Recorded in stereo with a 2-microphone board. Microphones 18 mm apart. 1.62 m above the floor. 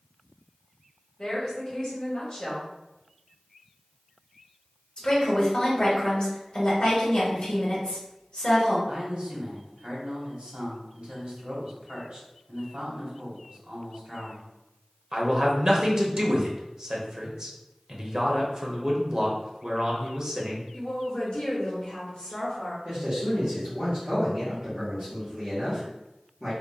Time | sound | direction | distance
1.2 | a woman speaking | 45° left (ahead or behind) | 1.2 m
5.0 | a woman speaking | 50° left (ahead or behind) | 1.2 m
8.9 | a man speaking | 55° right (ahead or behind) | 1.2 m
15.1 | a man speaking | 25° right (ahead or behind) | 0.6 m
20.7 | a woman speaking | 55° left (ahead or behind) | 0.8 m
22.9 | a man speaking | 30° right (ahead or behind) | 1.1 m